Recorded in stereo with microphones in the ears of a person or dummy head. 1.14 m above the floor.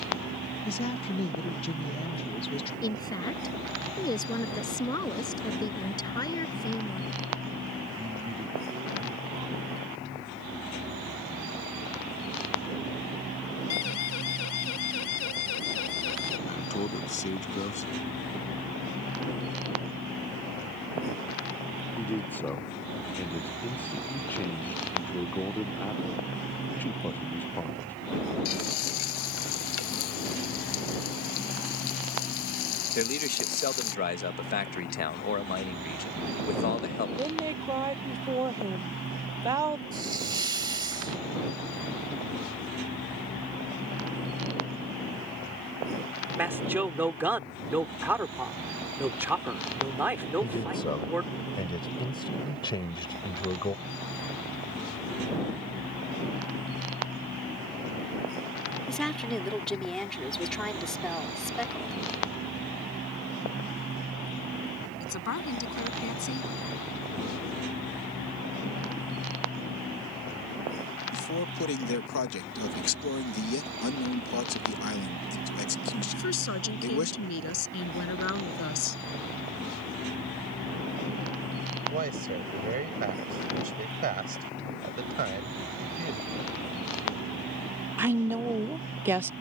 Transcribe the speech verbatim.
This afternoon, little Jimmy Andrews was... In fact, he is one of the smallest of the entire family. I told her the sage-grouse. He did so, and it instantly changed into a golden apple, which he put in his pocket. Their leadership seldom dries up a factory town or a mining region, with all the help. Then they cried before him, bowed. Master Joe, no gun, no powder pop, no chopper, no knife, no fight. So, or... and it instantly changed into a gold. This afternoon, little Jimmy Andrews was trying to spell speckled. It's a bargain, declared Patsy. Before putting their project of exploring the yet unknown parts of the island into execution, First Sergeant came wished... to meet us and went around with us. Why, sir, the very facts which they passed at the time refuted. I know, gasped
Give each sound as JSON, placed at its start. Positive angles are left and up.
{"t": 0.7, "sound": "a woman speaking", "side_deg": 30}
{"t": 2.8, "sound": "a woman speaking", "side_deg": 20}
{"t": 8.0, "sound": "a man speaking", "side_deg": -25}
{"t": 13.7, "sound": "a siren", "side_deg": 80}
{"t": 16.5, "sound": "a man speaking", "side_deg": 35}
{"t": 22.0, "sound": "a man speaking", "side_deg": 10}
{"t": 28.4, "sound": "frying", "side_deg": 70}
{"t": 33.0, "sound": "a man speaking", "side_deg": 40}
{"t": 37.2, "sound": "a woman speaking", "side_deg": -20}
{"t": 39.9, "sound": "a hiss", "side_deg": -20}
{"t": 46.4, "sound": "a man speaking", "side_deg": -10}
{"t": 50.4, "sound": "a man speaking", "side_deg": 20}
{"t": 58.9, "sound": "a woman speaking", "side_deg": 5}
{"t": 65.0, "sound": "a woman speaking", "side_deg": 65}
{"t": 71.1, "sound": "a man speaking", "side_deg": 65}
{"t": 76.1, "sound": "a woman speaking", "side_deg": 80}
{"t": 81.9, "sound": "a man speaking", "side_deg": -40}
{"t": 88.0, "sound": "a woman speaking", "side_deg": -15}